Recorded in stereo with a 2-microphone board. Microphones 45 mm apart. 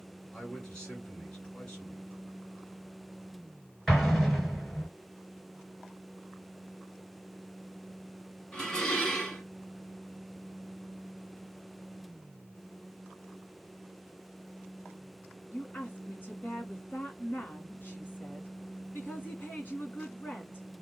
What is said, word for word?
I went to symphonies twice a week. You asked me to bear with that man, she said, because he paid you a good rent.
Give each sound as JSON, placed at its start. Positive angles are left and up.
{"t": 0.3, "sound": "a man speaking", "side_deg": 15, "distance_m": 2.0}
{"t": 3.9, "sound": "an explosion", "side_deg": 0, "distance_m": 2.0}
{"t": 8.5, "sound": "dishes clattering", "side_deg": 15, "distance_m": 1.0}
{"t": 15.5, "sound": "a woman speaking", "side_deg": 40, "distance_m": 1.7}